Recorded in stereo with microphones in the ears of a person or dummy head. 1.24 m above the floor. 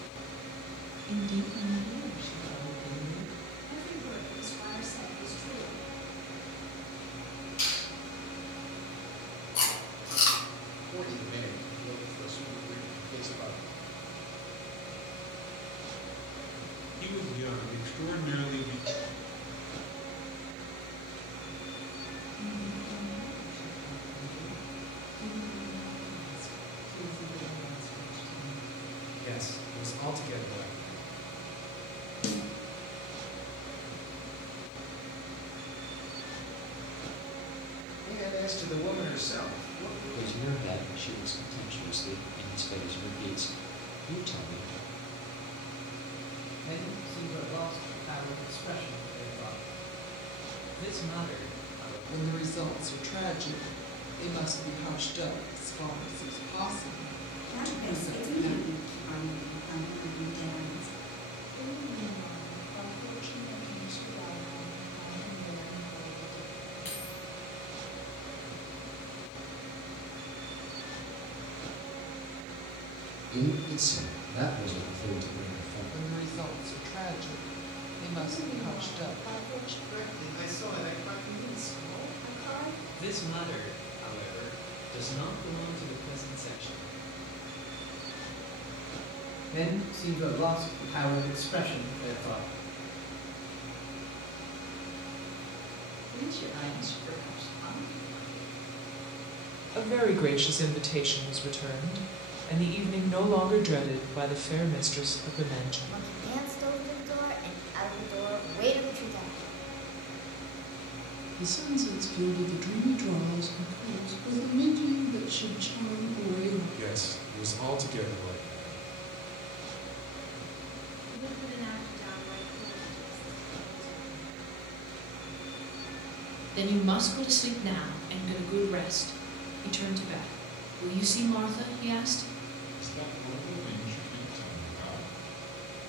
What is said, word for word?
Indeed, from the ear, she told me. Every word the squire said was true. Pointing the man, looking for a sweet grin, face about him. He was young, extraordinarily weak. Yes, it was altogether well. And as to the woman herself, what was in her head? She was contemptuously in his face, repeats, you tell me. I didn't seem to have lost the power of expression, they thought. This mattered. When the results are tragic, they must be hushed up as far as is possible. That makes it easy. I'm unhappy dance. In itself, that wasn't the thing to bring her from. When the results are tragic, they must be hushed up. I saw it at Buckingham School. This matter, however, does not belong to the present section. Men seem to have lost the power of expression, they thought. Is your Highness perhaps hungry? A very gracious invitation was returned, and the evening no longer dreaded by the fair mistress of the mansion. Monkey danced over the door and out the door, way to the tree top. The sunsets gilded the dreamy draws and curves with a mingling that should charm away. Yes, it was altogether right. Then you must go to sleep now and get a good rest. He turned to bed. Will you see Martha? He asked. Is that what the thing you should be telling about?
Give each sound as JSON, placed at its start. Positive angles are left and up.
{"t": 1.1, "sound": "a woman speaking", "side_deg": -45, "distance_m": 0.8}
{"t": 3.7, "sound": "a woman speaking", "side_deg": -20, "distance_m": 2.0}
{"t": 7.6, "sound": "a finger snap", "side_deg": 50, "distance_m": 1.5}
{"t": 9.6, "sound": "chewing", "side_deg": 65, "distance_m": 1.1}
{"t": 10.9, "sound": "a man speaking", "side_deg": -20, "distance_m": 1.0}
{"t": 17.0, "sound": "a man speaking", "side_deg": 45, "distance_m": 0.7}
{"t": 18.9, "sound": "a cowbell", "side_deg": -5, "distance_m": 0.7}
{"t": 22.4, "sound": "a woman speaking", "side_deg": 50, "distance_m": 1.3}
{"t": 29.2, "sound": "a man speaking", "side_deg": 65, "distance_m": 0.8}
{"t": 32.2, "sound": "a snare drum", "side_deg": 70, "distance_m": 0.7}
{"t": 38.1, "sound": "a man speaking", "side_deg": 15, "distance_m": 1.0}
{"t": 40.1, "sound": "a man speaking", "side_deg": 40, "distance_m": 0.5}
{"t": 46.6, "sound": "a man speaking", "side_deg": 35, "distance_m": 1.0}
{"t": 50.7, "sound": "a man speaking", "side_deg": -10, "distance_m": 0.6}
{"t": 52.1, "sound": "a woman speaking", "side_deg": 35, "distance_m": 0.6}
{"t": 57.5, "sound": "a woman speaking", "side_deg": 70, "distance_m": 1.3}
{"t": 61.5, "sound": "a woman speaking", "side_deg": 75, "distance_m": 1.1}
{"t": 66.8, "sound": "a dropped coin", "side_deg": 35, "distance_m": 1.3}
{"t": 73.3, "sound": "a man speaking", "side_deg": -65, "distance_m": 1.7}
{"t": 75.9, "sound": "a woman speaking", "side_deg": 5, "distance_m": 0.6}
{"t": 78.2, "sound": "a woman speaking", "side_deg": 30, "distance_m": 0.8}
{"t": 79.9, "sound": "a man speaking", "side_deg": 15, "distance_m": 1.8}
{"t": 81.3, "sound": "a woman speaking", "side_deg": -85, "distance_m": 0.6}
{"t": 82.9, "sound": "a man speaking", "side_deg": 40, "distance_m": 0.8}
{"t": 89.5, "sound": "a man speaking", "side_deg": 55, "distance_m": 1.4}
{"t": 96.1, "sound": "a man speaking", "side_deg": -55, "distance_m": 1.5}
{"t": 99.8, "sound": "a woman speaking", "side_deg": 0, "distance_m": 0.5}
{"t": 105.9, "sound": "a woman speaking", "side_deg": -60, "distance_m": 0.6}
{"t": 111.4, "sound": "a woman speaking", "side_deg": -60, "distance_m": 0.7}
{"t": 116.8, "sound": "a man speaking", "side_deg": -30, "distance_m": 0.7}
{"t": 121.1, "sound": "a woman speaking", "side_deg": -55, "distance_m": 2.0}
{"t": 126.5, "sound": "a woman speaking", "side_deg": -55, "distance_m": 0.8}
{"t": 132.8, "sound": "a man speaking", "side_deg": 50, "distance_m": 1.0}